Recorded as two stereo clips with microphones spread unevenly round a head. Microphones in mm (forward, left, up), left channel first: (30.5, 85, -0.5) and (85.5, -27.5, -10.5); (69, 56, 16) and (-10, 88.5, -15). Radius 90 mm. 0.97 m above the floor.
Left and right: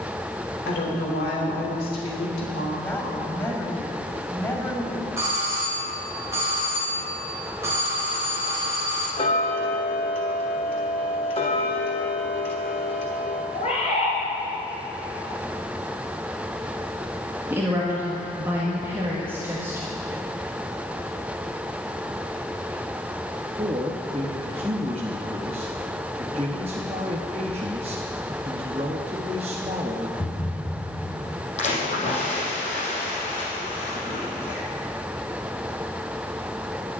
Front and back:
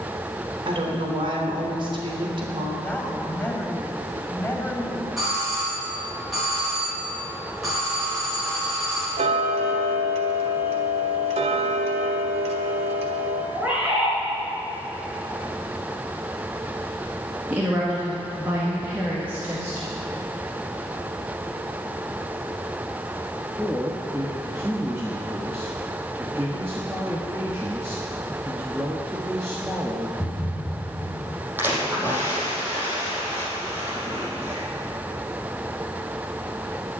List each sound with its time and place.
0.7 s a woman speaking: 140° left, 3.5 m
2.8 s a woman speaking: 45° left, 5.5 m
5.2 s a doorbell: 130° right, 2 m
9.2 s ticking: 175° left, 1.2 m
13.5 s a bird: 80° left, 4.5 m
17.5 s a woman speaking: 140° right, 1.5 m
23.6 s a man speaking: 125° right, 0.9 m
30.2 s a thud: 45° left, 1.5 m
31.6 s a splash: 85° left, 5.5 m